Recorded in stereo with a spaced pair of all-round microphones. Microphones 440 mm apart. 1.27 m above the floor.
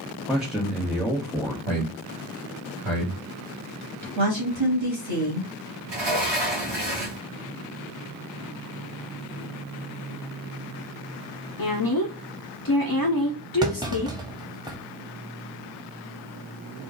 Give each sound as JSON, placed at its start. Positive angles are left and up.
{"t": 0.3, "sound": "a man speaking", "side_deg": 0, "distance_m": 0.9}
{"t": 1.7, "sound": "a man speaking", "side_deg": -85, "distance_m": 1.9}
{"t": 4.2, "sound": "a woman speaking", "side_deg": -85, "distance_m": 2.5}
{"t": 5.9, "sound": "a sliding door", "side_deg": -65, "distance_m": 1.5}
{"t": 11.6, "sound": "a woman speaking", "side_deg": 50, "distance_m": 0.8}
{"t": 13.6, "sound": "a clunk", "side_deg": -10, "distance_m": 0.8}